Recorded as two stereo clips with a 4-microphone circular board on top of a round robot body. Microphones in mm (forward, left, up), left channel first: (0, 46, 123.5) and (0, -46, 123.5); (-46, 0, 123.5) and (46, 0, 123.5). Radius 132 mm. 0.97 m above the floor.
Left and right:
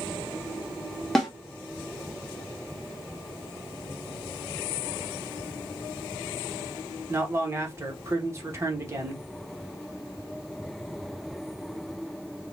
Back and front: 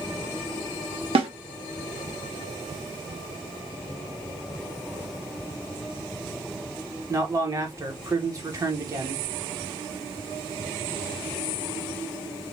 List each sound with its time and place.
1.1 s a snare drum: straight ahead, 1.2 m
7.1 s a man speaking: 40° right, 1.1 m